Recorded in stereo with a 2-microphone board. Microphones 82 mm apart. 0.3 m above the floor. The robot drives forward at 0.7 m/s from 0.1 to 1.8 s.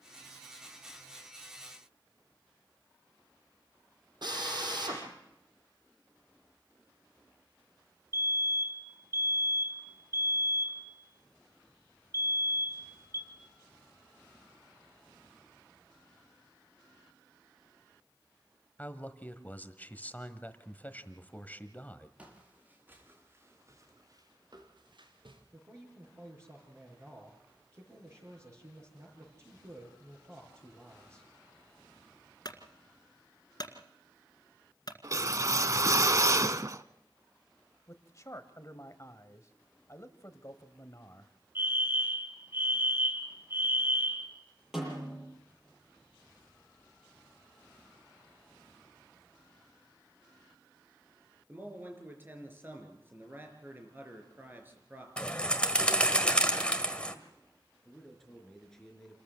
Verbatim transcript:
How lucky it was that she signed that confession before she died. Before you can call yourself a man at all, Kipling assures us you must not look too good nor talk too lies. With the chart under my eyes, I look for the Gulf of Manaar. The mole went to attend the summons, and the rat heard him utter a cry of surprise. The widow told me that she had made a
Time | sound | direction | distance
4.2 | a drill | 60° right (ahead or behind) | 6 m
8.1 | a fire alarm | 35° right (ahead or behind) | 2.5 m
18.8 | a man speaking | 20° left (ahead or behind) | 1.1 m
22.2 | footsteps | 15° right (ahead or behind) | 5 m
25.5 | a man speaking | 35° right (ahead or behind) | 5 m
32.5 | a clunk | 55° left (ahead or behind) | 1.8 m
35.0 | a whoosh | 40° right (ahead or behind) | 0.6 m
37.9 | a man speaking | 40° left (ahead or behind) | 1.2 m
41.5 | a fire alarm | 25° right (ahead or behind) | 2.5 m
44.7 | a snare drum | 10° right (ahead or behind) | 9 m
51.5 | a man speaking | 25° right (ahead or behind) | 4 m
55.2 | a bird | 15° left (ahead or behind) | 1.6 m
57.9 | a man speaking | 5° left (ahead or behind) | 3.5 m